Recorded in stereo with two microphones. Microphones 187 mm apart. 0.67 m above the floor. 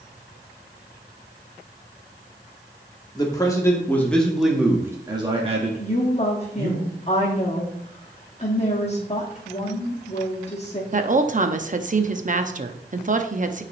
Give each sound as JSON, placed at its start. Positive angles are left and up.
{"t": 3.1, "sound": "a man speaking", "side_deg": 20, "distance_m": 1.4}
{"t": 5.8, "sound": "a woman speaking", "side_deg": 35, "distance_m": 1.1}
{"t": 10.9, "sound": "a woman speaking", "side_deg": -45, "distance_m": 0.6}